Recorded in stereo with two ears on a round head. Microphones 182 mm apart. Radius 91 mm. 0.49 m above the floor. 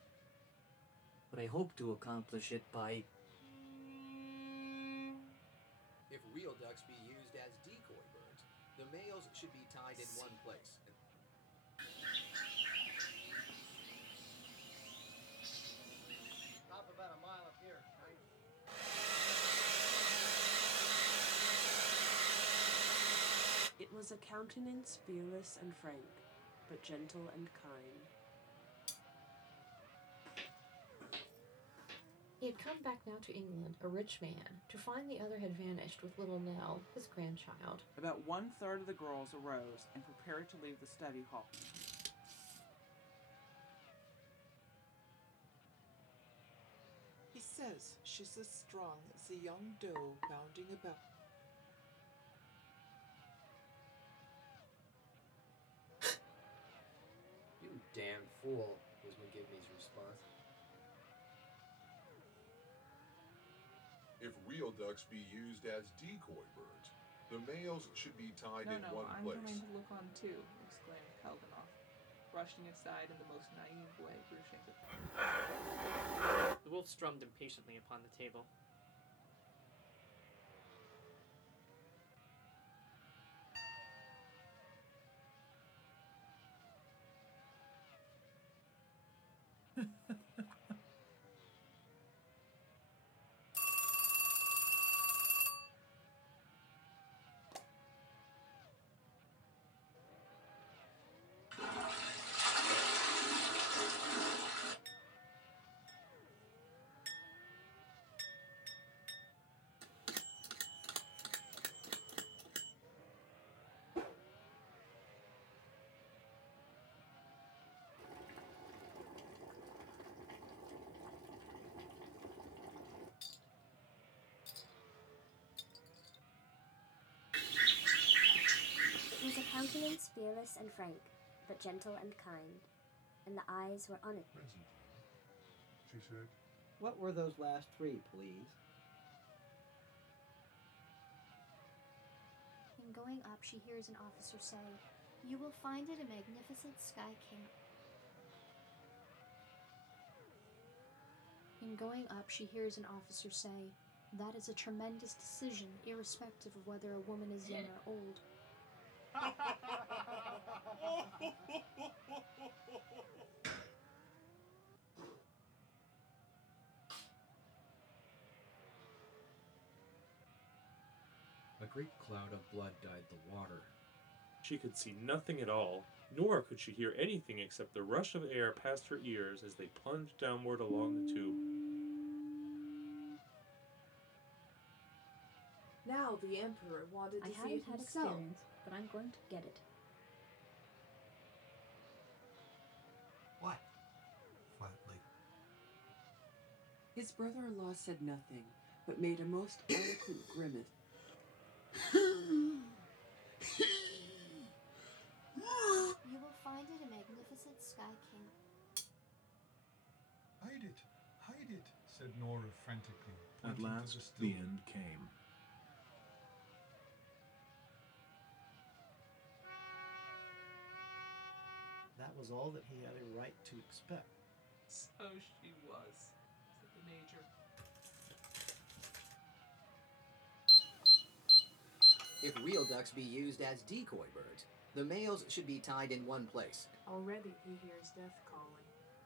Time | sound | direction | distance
1.3 | a man speaking | centre (ahead or behind) | 1.2 m
3.4 | a violin | 30° left (ahead or behind) | 2.5 m
6.1 | a man speaking | 30° left (ahead or behind) | 1.1 m
9.9 | whispering | 15° right (ahead or behind) | 0.7 m
11.8 | a bird | 20° right (ahead or behind) | 1.3 m
16.7 | a man speaking | 5° right (ahead or behind) | 2 m
18.7 | a hair dryer | 30° right (ahead or behind) | 0.5 m
23.8 | a woman speaking | centre (ahead or behind) | 0.7 m
28.9 | cutlery clinking | 25° left (ahead or behind) | 1.9 m
30.2 | footsteps | 5° left (ahead or behind) | 0.6 m
32.4 | a woman speaking | 25° right (ahead or behind) | 1.5 m
38.0 | a woman speaking | 15° left (ahead or behind) | 0.7 m
41.5 | scissors | 35° right (ahead or behind) | 0.7 m
47.3 | a woman speaking | 35° right (ahead or behind) | 1.1 m
50.0 | frying | 5° right (ahead or behind) | 0.8 m
56.0 | a gasp | 65° right (ahead or behind) | 0.7 m
57.6 | a man speaking | 10° right (ahead or behind) | 2 m
64.2 | a man speaking | 5° left (ahead or behind) | 2.5 m
68.6 | a woman speaking | 25° right (ahead or behind) | 1.2 m
74.8 | breathing | 5° right (ahead or behind) | 0.5 m
76.7 | a man speaking | 30° right (ahead or behind) | 1.1 m
83.5 | a piano | 5° left (ahead or behind) | 3 m
89.8 | a giggle | 10° right (ahead or behind) | 0.6 m
93.5 | a phone ringing | 25° left (ahead or behind) | 1.5 m
97.5 | a pop | centre (ahead or behind) | 0.7 m
101.5 | a toilet flushing | 5° right (ahead or behind) | 3 m
104.8 | a clink | 45° right (ahead or behind) | 1.7 m
109.8 | a bell | 30° right (ahead or behind) | 1.2 m
114.0 | a whoosh | 25° right (ahead or behind) | 2.5 m
118.0 | boiling | 20° right (ahead or behind) | 1.4 m
123.2 | a clink | 50° left (ahead or behind) | 1.0 m
127.3 | a bird | 55° right (ahead or behind) | 0.9 m
129.1 | a woman speaking | 15° left (ahead or behind) | 0.7 m
134.3 | a man speaking | 10° right (ahead or behind) | 2.5 m
136.8 | a man speaking | 30° right (ahead or behind) | 0.9 m
142.8 | a woman speaking | 15° left (ahead or behind) | 0.8 m
145.2 | a woman speaking | 5° left (ahead or behind) | 0.8 m
151.6 | a woman speaking | 15° left (ahead or behind) | 0.9 m
157.4 | laughter | 20° right (ahead or behind) | 3.5 m
159.1 | laughter | 5° right (ahead or behind) | 1.6 m
163.4 | a gunshot | 60° right (ahead or behind) | 1.3 m
164.9 | a whoosh | 20° right (ahead or behind) | 2.5 m
166.9 | a snare drum | 25° right (ahead or behind) | 2.5 m
171.6 | a man speaking | 30° left (ahead or behind) | 1.9 m
174.4 | a man speaking | 35° right (ahead or behind) | 0.8 m
180.7 | a guitar | 25° left (ahead or behind) | 0.7 m
185.8 | a woman speaking | 25° left (ahead or behind) | 1.0 m
187.2 | a woman speaking | 5° right (ahead or behind) | 1.1 m
193.4 | a man speaking | 30° right (ahead or behind) | 3 m
197.0 | a woman speaking | 20° right (ahead or behind) | 1.4 m
199.7 | a gasp | 25° left (ahead or behind) | 0.7 m
206.0 | a woman speaking | 20° left (ahead or behind) | 2.5 m
208.8 | cutlery clinking | 10° right (ahead or behind) | 1.3 m
210.4 | a man speaking | 5° right (ahead or behind) | 3 m
213.4 | a man speaking | 20° right (ahead or behind) | 0.8 m
219.4 | a trumpet | 20° left (ahead or behind) | 2 m
222.0 | a man speaking | 45° right (ahead or behind) | 1.3 m
224.7 | a woman speaking | centre (ahead or behind) | 2 m
227.6 | tearing paper | 15° right (ahead or behind) | 2 m
230.5 | an alarm | centre (ahead or behind) | 1.1 m
232.2 | a man speaking | 20° right (ahead or behind) | 1.1 m
236.9 | a woman speaking | 10° left (ahead or behind) | 1.4 m